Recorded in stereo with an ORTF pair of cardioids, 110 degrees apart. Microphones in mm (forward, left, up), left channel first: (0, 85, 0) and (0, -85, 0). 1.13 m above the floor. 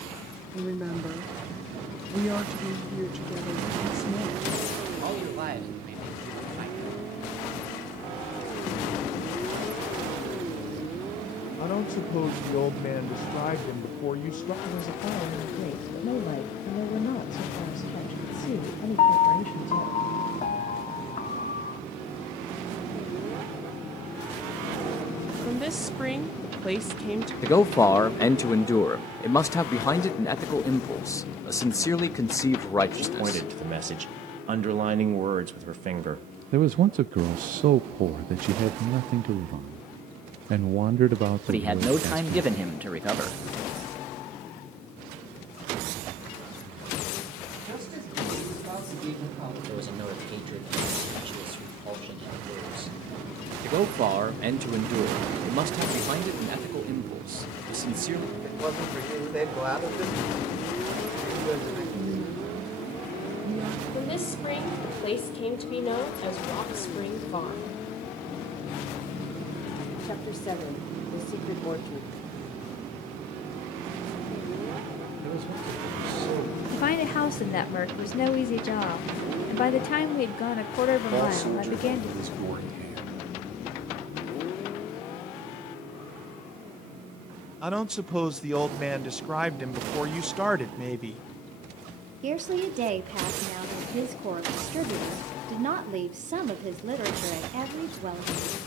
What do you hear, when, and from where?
0.5 s a woman speaking: 5° right, 2 m
5.0 s a man speaking: 65° right, 2.5 m
11.6 s a man speaking: 50° left, 0.7 m
14.7 s a woman speaking: 50° left, 1.6 m
19.0 s a piano: 50° left, 1.9 m
25.4 s a woman speaking: straight ahead, 0.8 m
27.4 s a man speaking: 20° left, 1.0 m
33.0 s a man speaking: 45° right, 1.7 m
36.5 s a man speaking: 55° right, 0.5 m
41.5 s a man speaking: 10° right, 1.3 m
47.7 s a man speaking: 30° right, 8 m
49.7 s a man speaking: 30° right, 4 m
53.6 s a man speaking: 60° right, 1.4 m
58.4 s a man speaking: 5° right, 5.5 m
61.9 s a woman speaking: 35° right, 8.5 m
63.9 s a woman speaking: 35° left, 4 m
70.0 s a woman speaking: 25° left, 3 m
75.2 s a man speaking: 70° right, 4.5 m
76.7 s a woman speaking: 60° left, 1.6 m
81.1 s a man speaking: 55° right, 3 m
87.6 s a man speaking: 5° right, 0.7 m
92.2 s a woman speaking: 45° right, 1.9 m